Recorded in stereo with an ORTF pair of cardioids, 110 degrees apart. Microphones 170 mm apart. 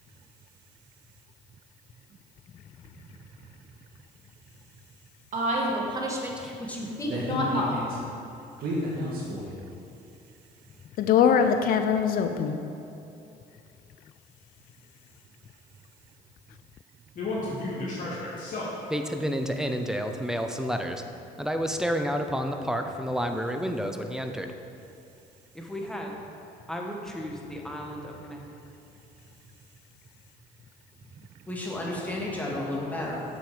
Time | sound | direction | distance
5.3 | a woman speaking | 50° right | 1.6 m
7.1 | a man speaking | 60° right | 1.8 m
11.0 | a woman speaking | 60° left | 0.6 m
17.1 | a man speaking | 50° left | 2 m
18.9 | a man speaking | 5° right | 0.6 m
25.6 | a woman speaking | 5° left | 1.2 m
31.5 | a woman speaking | 10° left | 2 m